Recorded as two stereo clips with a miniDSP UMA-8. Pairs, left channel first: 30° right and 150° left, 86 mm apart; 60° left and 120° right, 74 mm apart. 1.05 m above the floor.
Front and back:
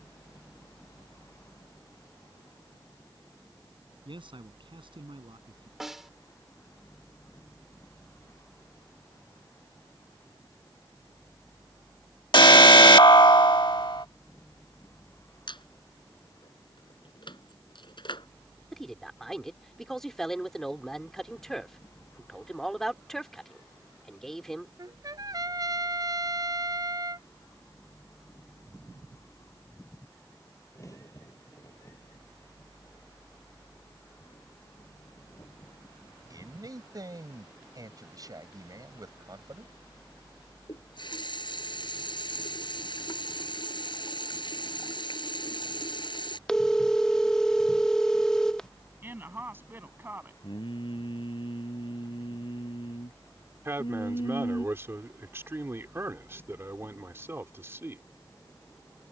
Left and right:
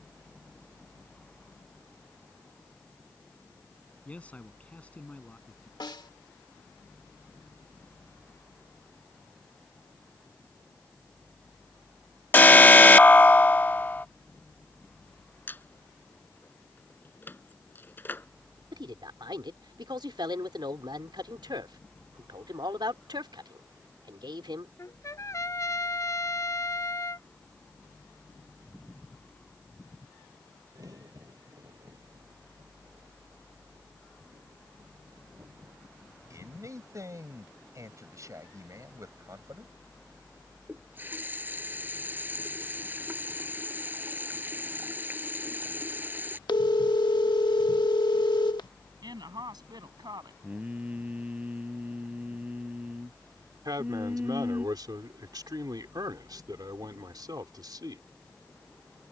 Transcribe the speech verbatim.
Yes, I will cast in my lot with you. But he did not mind it, because he fell in with an old man cutting turf, who told him all about turf cutting, and gave him anything, answered the Shaggy Man with confidence. In the hospital cottage. Mm. Cabman's manner was so extremely earnest that I went myself to see.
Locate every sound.
4.0 s a man speaking: 130° left
5.8 s a snare drum: 65° left
12.3 s an alarm: 5° right
15.5 s a squeak: 5° right
18.7 s a man speaking: 115° right
24.8 s a trumpet: 105° left
30.7 s a crack: 80° right
36.3 s a man speaking: 165° right
40.7 s a running tap: 55° right
46.5 s a phone ringing: 55° left
49.0 s a woman speaking: 145° right
50.4 s singing: 50° right
53.6 s a man speaking: 150° right